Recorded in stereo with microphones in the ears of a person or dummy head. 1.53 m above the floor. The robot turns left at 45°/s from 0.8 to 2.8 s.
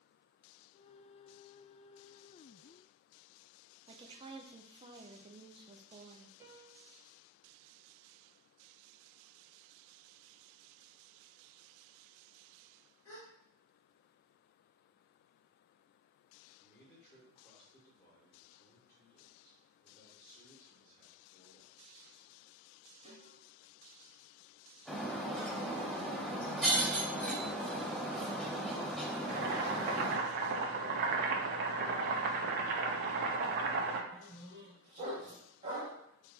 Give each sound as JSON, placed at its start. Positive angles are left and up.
{"t": 3.9, "sound": "a woman speaking", "side_deg": -25, "distance_m": 0.6}
{"t": 6.4, "sound": "a piano", "side_deg": -15, "distance_m": 0.8}
{"t": 13.1, "sound": "a gasp", "side_deg": 15, "distance_m": 1.9}
{"t": 16.6, "sound": "a man speaking", "side_deg": 15, "distance_m": 1.5}
{"t": 23.1, "sound": "a snare drum", "side_deg": -30, "distance_m": 1.3}
{"t": 24.9, "sound": "breaking glass", "side_deg": 0, "distance_m": 2.0}
{"t": 29.1, "sound": "boiling", "side_deg": -55, "distance_m": 0.8}
{"t": 34.1, "sound": "a dog barking", "side_deg": -30, "distance_m": 1.8}